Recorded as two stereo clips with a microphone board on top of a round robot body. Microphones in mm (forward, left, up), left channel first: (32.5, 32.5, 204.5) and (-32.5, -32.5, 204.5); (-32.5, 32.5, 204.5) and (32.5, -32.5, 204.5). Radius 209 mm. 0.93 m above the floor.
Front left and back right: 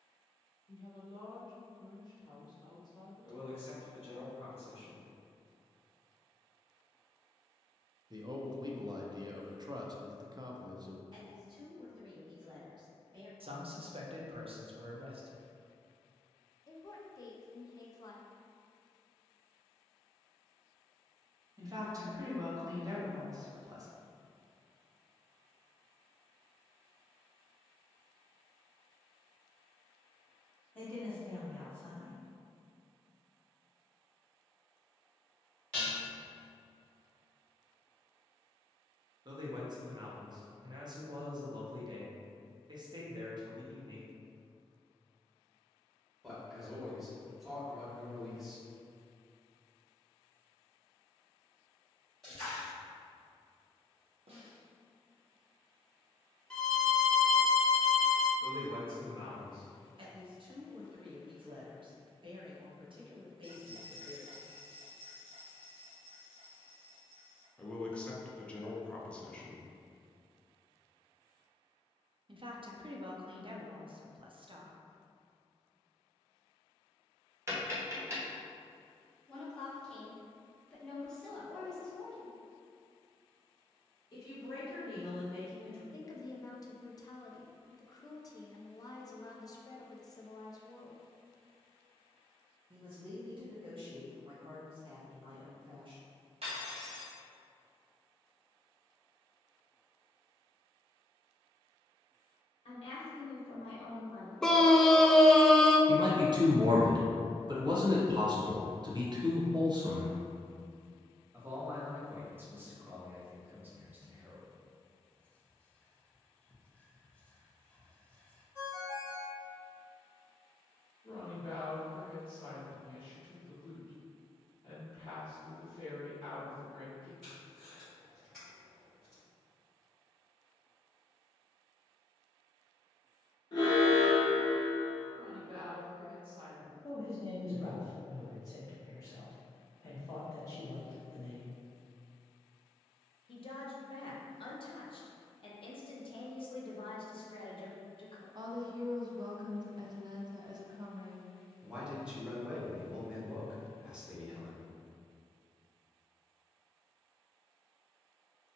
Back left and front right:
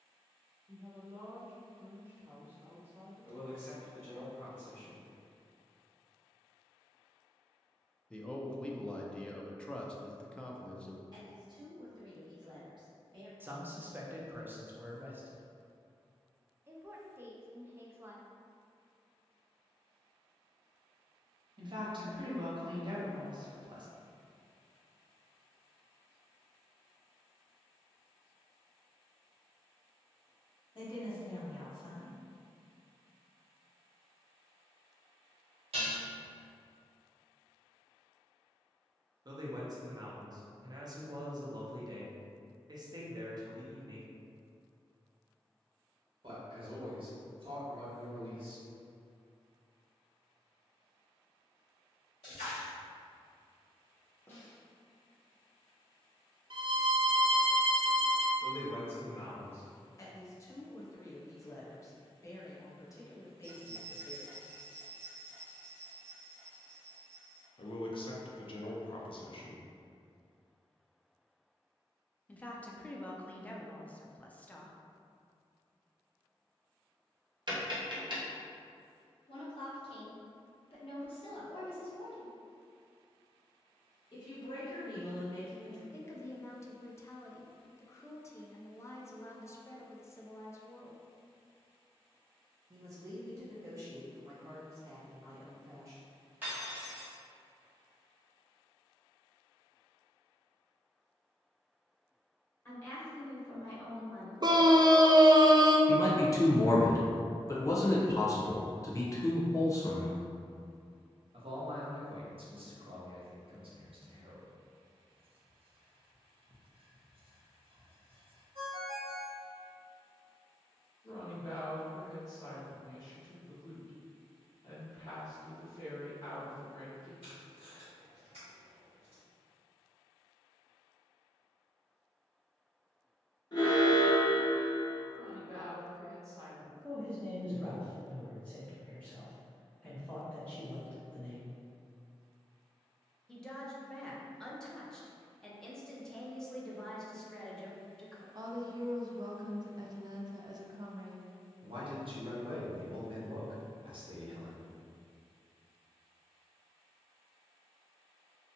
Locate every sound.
0.7 s a woman speaking: 20° left, 1.0 m
3.2 s a man speaking: 65° left, 1.4 m
8.1 s a man speaking: 150° right, 0.6 m
11.1 s a woman speaking: 90° right, 1.1 m
13.4 s a man speaking: 115° right, 0.5 m
16.7 s a woman speaking: 10° left, 0.5 m
21.6 s a woman speaking: 80° right, 0.7 m
30.8 s a woman speaking: 115° left, 1.4 m
35.7 s dishes clattering: 35° right, 1.1 m
39.2 s a man speaking: 90° right, 0.7 m
46.2 s a man speaking: 45° right, 1.4 m
52.2 s a splash: 130° left, 0.5 m
54.3 s a snare drum: 155° right, 0.6 m
56.5 s a violin: 35° right, 0.6 m
58.4 s a man speaking: 70° left, 1.6 m
60.0 s a woman speaking: 170° right, 0.7 m
63.4 s keys jangling: 120° right, 0.7 m
67.6 s a man speaking: 120° left, 0.6 m
72.3 s a woman speaking: 150° right, 0.5 m
77.5 s tapping: 75° right, 1.0 m
79.3 s a woman speaking: 125° left, 1.1 m
84.1 s a woman speaking: 90° left, 1.1 m
85.9 s a woman speaking: 85° left, 0.6 m
92.7 s a woman speaking: 105° right, 0.6 m
96.4 s cutlery clinking: 120° right, 0.5 m
102.7 s a woman speaking: 70° left, 1.2 m
104.4 s a scream: 40° right, 0.5 m
105.9 s a man speaking: 170° right, 0.8 m
111.3 s a man speaking: 65° right, 0.8 m
115.1 s whispering: 30° right, 0.6 m
118.5 s a ringtone: 25° right, 0.9 m
121.0 s a woman speaking: 80° left, 1.1 m
127.2 s tape being pulled: 45° right, 0.6 m
133.5 s an alarm: 90° left, 1.1 m
135.1 s a woman speaking: 105° right, 1.0 m
136.8 s a man speaking: 70° left, 1.0 m
143.3 s a woman speaking: 55° left, 0.8 m
148.3 s a woman speaking: 90° right, 0.5 m
151.6 s a man speaking: 55° right, 1.0 m